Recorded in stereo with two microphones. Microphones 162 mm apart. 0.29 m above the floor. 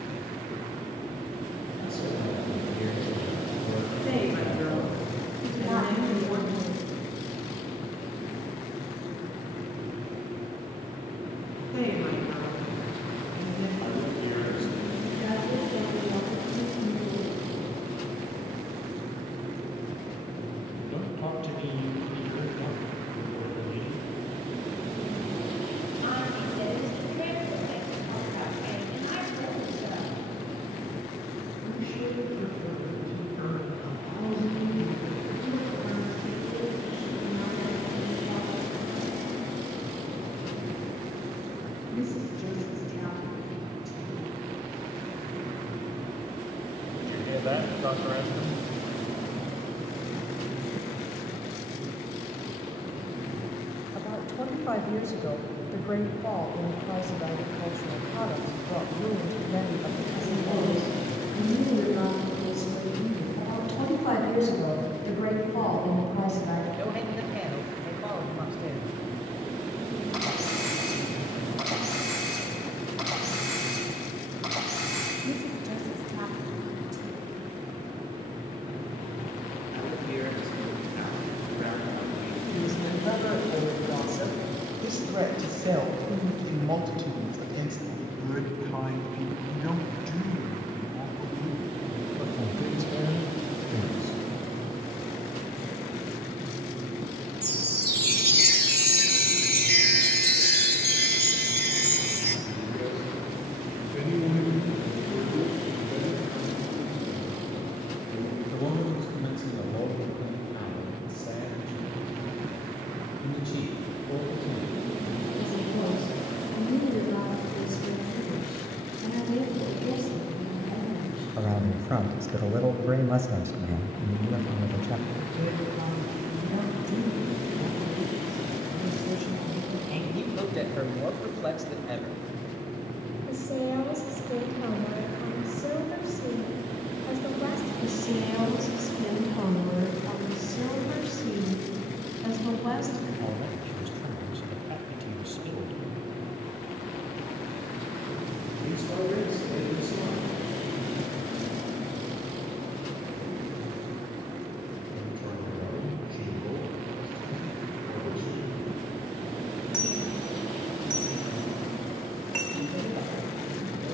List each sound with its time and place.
1.8 s a man speaking: 70° left (ahead or behind), 6.5 m
4.0 s a woman speaking: 10° left (ahead or behind), 3.5 m
5.4 s a woman speaking: 25° right (ahead or behind), 1.7 m
11.7 s a woman speaking: 15° left (ahead or behind), 3.5 m
13.8 s a man speaking: 35° left (ahead or behind), 2.5 m
15.2 s a woman speaking: 75° left (ahead or behind), 5 m
20.9 s a man speaking: 40° left (ahead or behind), 2 m
26.0 s a woman speaking: 45° left (ahead or behind), 3 m
31.6 s a woman speaking: 65° left (ahead or behind), 5 m
35.3 s a woman speaking: 60° left (ahead or behind), 5.5 m
41.9 s a woman speaking: centre (ahead or behind), 6 m
47.0 s a man speaking: 25° right (ahead or behind), 1.0 m
54.0 s a woman speaking: 15° left (ahead or behind), 1.3 m
60.1 s a woman speaking: 20° left (ahead or behind), 4 m
63.4 s a woman speaking: 45° left (ahead or behind), 2.5 m
66.8 s a man speaking: 5° right (ahead or behind), 1.4 m
70.1 s a camera shutter: centre (ahead or behind), 6.5 m
75.2 s a woman speaking: 25° right (ahead or behind), 2 m
79.7 s a man speaking: 65° left (ahead or behind), 3 m
82.5 s a woman speaking: 25° left (ahead or behind), 1.8 m
84.8 s a woman speaking: 30° right (ahead or behind), 1.7 m
87.9 s a man speaking: 5° left (ahead or behind), 1.6 m
92.2 s a man speaking: 20° right (ahead or behind), 1.3 m
97.4 s a chime: 80° right, 0.6 m
102.5 s a man speaking: centre (ahead or behind), 4.5 m
108.5 s a man speaking: 30° left (ahead or behind), 1.3 m
115.4 s a woman speaking: 65° left (ahead or behind), 3 m
121.4 s a man speaking: 15° right (ahead or behind), 1.1 m
125.1 s a man speaking: 50° right (ahead or behind), 2.5 m
130.1 s a man speaking: centre (ahead or behind), 1.0 m
133.3 s a woman speaking: 20° left (ahead or behind), 1.3 m
137.8 s a woman speaking: centre (ahead or behind), 2.0 m
143.2 s a man speaking: 40° right (ahead or behind), 1.1 m
148.6 s a man speaking: 10° left (ahead or behind), 5.5 m
154.9 s a man speaking: 30° right (ahead or behind), 4.5 m
159.7 s a dropped coin: 10° left (ahead or behind), 2.0 m
162.5 s a man speaking: 40° right (ahead or behind), 1.3 m